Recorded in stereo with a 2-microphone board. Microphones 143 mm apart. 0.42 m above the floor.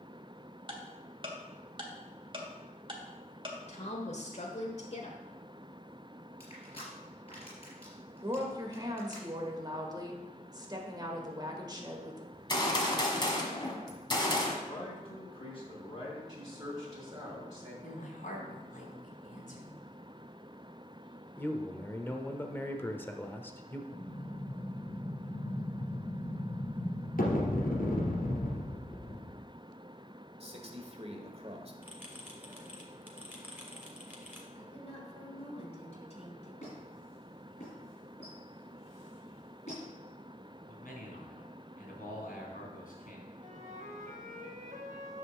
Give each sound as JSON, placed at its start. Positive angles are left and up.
{"t": 0.7, "sound": "ticking", "side_deg": -35, "distance_m": 1.5}
{"t": 3.7, "sound": "a woman speaking", "side_deg": 50, "distance_m": 1.2}
{"t": 6.4, "sound": "crushing", "side_deg": 45, "distance_m": 4.0}
{"t": 8.2, "sound": "a woman speaking", "side_deg": -30, "distance_m": 1.6}
{"t": 12.3, "sound": "a gunshot", "side_deg": 30, "distance_m": 1.5}
{"t": 14.7, "sound": "a man speaking", "side_deg": 40, "distance_m": 4.0}
{"t": 16.3, "sound": "a woman speaking", "side_deg": -25, "distance_m": 2.5}
{"t": 17.8, "sound": "a woman speaking", "side_deg": 60, "distance_m": 3.5}
{"t": 21.4, "sound": "a man speaking", "side_deg": 15, "distance_m": 0.9}
{"t": 23.9, "sound": "an explosion", "side_deg": 75, "distance_m": 2.5}
{"t": 30.4, "sound": "a man speaking", "side_deg": -45, "distance_m": 1.5}
{"t": 31.8, "sound": "a bell", "side_deg": -10, "distance_m": 2.0}
{"t": 34.5, "sound": "a woman speaking", "side_deg": 45, "distance_m": 2.5}
{"t": 36.6, "sound": "a squeak", "side_deg": 50, "distance_m": 5.0}
{"t": 40.7, "sound": "a man speaking", "side_deg": 65, "distance_m": 4.0}
{"t": 43.4, "sound": "a flute", "side_deg": -60, "distance_m": 1.7}